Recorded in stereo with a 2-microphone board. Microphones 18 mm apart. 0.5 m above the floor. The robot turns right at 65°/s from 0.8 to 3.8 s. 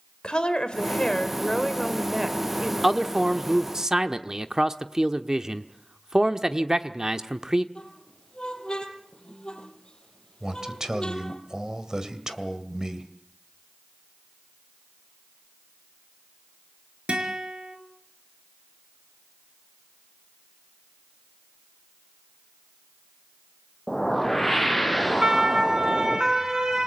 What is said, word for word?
Color of the hair growing on the neck is Other forms moved silently across the field of vision, forms that he recognized from pre... want to tell you all that he told me.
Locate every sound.
0.2 s a woman speaking: 105° left, 2.5 m; by 2.7 s 130° right, 2.5 m
2.8 s a man speaking: 150° right, 1.1 m; by 7.7 s 85° right, 1.1 m
7.8 s a squeak: 55° left (ahead or behind), 3 m
10.4 s a man speaking: 40° right (ahead or behind), 2 m
17.1 s a guitar: 85° right, 4 m
23.9 s a whoosh: centre (ahead or behind), 3 m
25.2 s a siren: 40° right (ahead or behind), 2 m; by 26.9 s 45° right (ahead or behind), 3.5 m